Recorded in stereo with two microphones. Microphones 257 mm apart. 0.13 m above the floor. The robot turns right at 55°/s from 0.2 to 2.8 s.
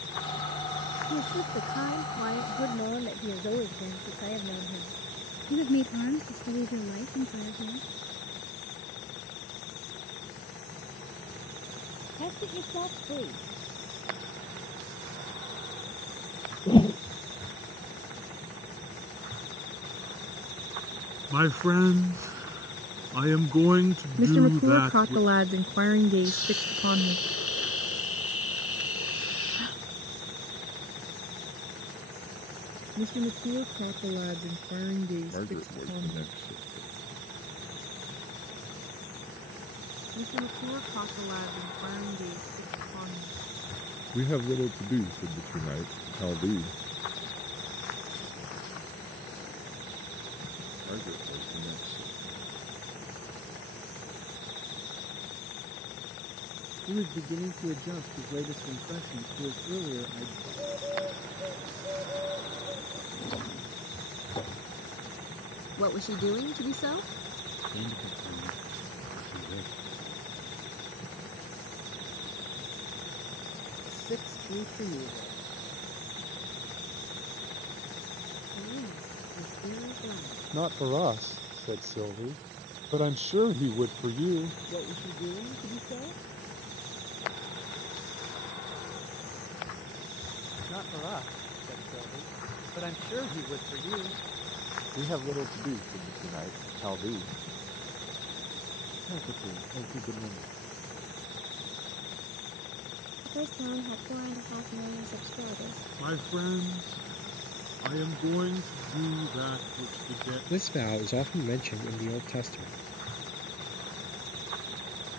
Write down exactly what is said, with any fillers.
He is just the kind, quiet, good man that he has always been since I have known him. You have made arms to save your life in front of him. Test it yourself, please. My friends, I am going to Mister do McClure that caught the lad's inquiring gaze fixed upon him. Mister McClure caught the lad's inquiring gaze Margaret fixed upon him. Mister McClure caught the lad's inquiring gaze fixed upon him. We have little to do, said the two knights. How thee? Margaret was the next sister. He was beginning to adjust his latest impressions to his earlier ideas. What was she doing to be so? Stand a bit, Tony. What do you wish? Six true for you, Lord. The ring was very glad. Not for us, said Sylvie, but I'm sure he would for you. What was she doing to be so? Not for us, said Sylvie, but I'm sure he would for you. We have little to do, said the two knights. How thee? Capital of the Benemit. The first loan had four and a half million subscribers. My friends, I am going to do that which the debt... This vow is often mentioned in the Old Testament.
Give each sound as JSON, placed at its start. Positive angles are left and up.
{"t": 1.1, "sound": "a woman speaking", "azimuth_deg": 45}
{"t": 5.5, "sound": "a woman speaking", "side_deg": 55}
{"t": 12.2, "sound": "a woman speaking", "side_deg": 30}
{"t": 16.7, "sound": "a whoosh", "side_deg": 20}
{"t": 21.3, "sound": "a man speaking", "side_deg": -10}
{"t": 24.2, "sound": "a woman speaking", "side_deg": -55}
{"t": 26.2, "sound": "a hiss", "side_deg": 60}
{"t": 33.0, "sound": "a woman speaking", "side_deg": -35}
{"t": 35.3, "sound": "a man speaking", "side_deg": 35}
{"t": 40.1, "sound": "a woman speaking", "side_deg": -70}
{"t": 44.1, "sound": "a man speaking", "side_deg": 10}
{"t": 50.8, "sound": "a man speaking", "side_deg": -50}
{"t": 56.9, "sound": "a man speaking", "side_deg": -10}
{"t": 60.5, "sound": "a bird", "side_deg": -10}
{"t": 63.1, "sound": "a drawer", "side_deg": 20}
{"t": 65.8, "sound": "a woman speaking", "side_deg": 75}
{"t": 67.7, "sound": "a man speaking", "side_deg": 60}
{"t": 73.8, "sound": "a man speaking", "side_deg": 40}
{"t": 78.5, "sound": "a woman speaking", "side_deg": 60}
{"t": 80.5, "sound": "a man speaking", "side_deg": -25}
{"t": 84.7, "sound": "a woman speaking", "side_deg": 30}
{"t": 90.7, "sound": "a man speaking", "side_deg": 5}
{"t": 95.0, "sound": "a man speaking", "side_deg": -5}
{"t": 99.0, "sound": "a man speaking", "side_deg": 20}
{"t": 103.2, "sound": "a woman speaking", "side_deg": -50}
{"t": 106.0, "sound": "a man speaking", "side_deg": -65}
{"t": 110.5, "sound": "a man speaking", "side_deg": 35}